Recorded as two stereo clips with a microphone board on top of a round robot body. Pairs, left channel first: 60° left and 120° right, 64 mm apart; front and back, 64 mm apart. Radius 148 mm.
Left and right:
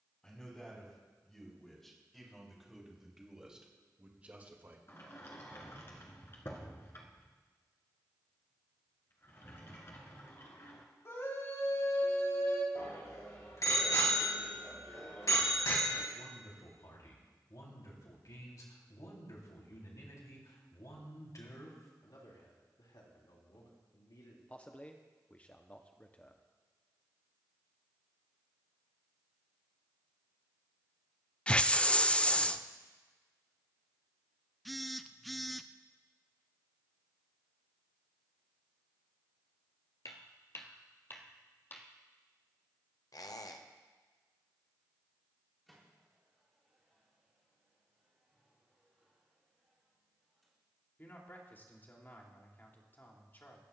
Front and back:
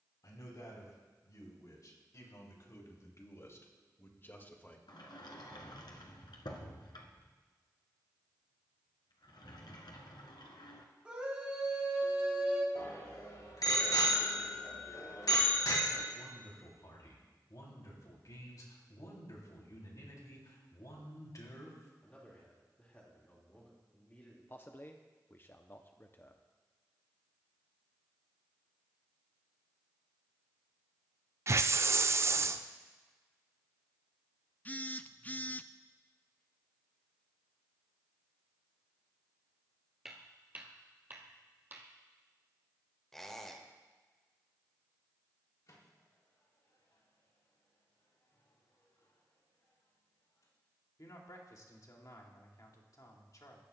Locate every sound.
0.2 s a man speaking: 20° right, 5 m; by 4.8 s 65° right, 2 m
4.9 s a sliding door: 5° left, 1.5 m
11.1 s a scream: 105° left, 4 m
12.8 s a bicycle bell: 20° left, 3 m
16.1 s a man speaking: 30° left, 3.5 m
22.0 s a man speaking: 70° left, 3.5 m
24.5 s a man speaking: 10° left, 1.0 m
31.5 s a hiss: 135° left, 0.5 m
34.6 s a phone buzzing: 25° right, 0.7 m
40.0 s footsteps: 95° left, 0.5 m; by 41.8 s 120° left, 1.4 m
43.1 s a squeak: 85° left, 1.1 m
45.7 s a microwave: 30° right, 5 m
51.0 s a man speaking: 5° left, 2.5 m